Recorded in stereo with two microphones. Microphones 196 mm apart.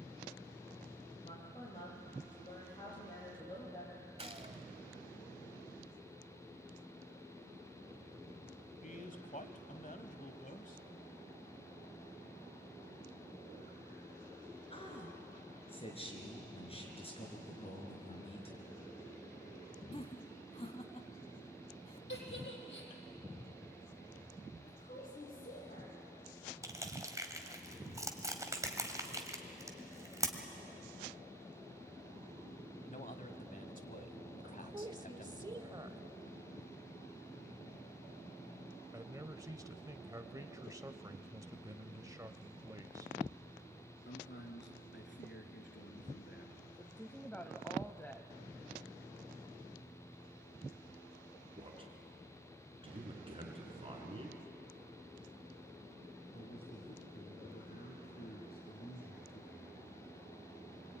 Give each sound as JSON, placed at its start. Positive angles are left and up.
{"t": 1.2, "sound": "a woman speaking", "side_deg": 25, "distance_m": 8.5}
{"t": 4.2, "sound": "a gunshot", "side_deg": -30, "distance_m": 1.3}
{"t": 8.8, "sound": "a man speaking", "side_deg": 45, "distance_m": 1.4}
{"t": 14.7, "sound": "a man speaking", "side_deg": 30, "distance_m": 4.5}
{"t": 19.9, "sound": "laughter", "side_deg": 30, "distance_m": 1.9}
{"t": 22.1, "sound": "a giggle", "side_deg": 80, "distance_m": 4.0}
{"t": 24.6, "sound": "a woman speaking", "side_deg": 45, "distance_m": 9.5}
{"t": 26.6, "sound": "crushing", "side_deg": -15, "distance_m": 1.7}
{"t": 32.9, "sound": "a man speaking", "side_deg": 45, "distance_m": 1.4}
{"t": 34.4, "sound": "a woman speaking", "side_deg": -20, "distance_m": 0.9}
{"t": 38.9, "sound": "a man speaking", "side_deg": -20, "distance_m": 0.9}
{"t": 44.0, "sound": "a man speaking", "side_deg": 70, "distance_m": 3.5}
{"t": 46.6, "sound": "a woman speaking", "side_deg": 10, "distance_m": 1.2}
{"t": 51.6, "sound": "a man speaking", "side_deg": -30, "distance_m": 3.5}
{"t": 56.3, "sound": "a man speaking", "side_deg": 55, "distance_m": 4.0}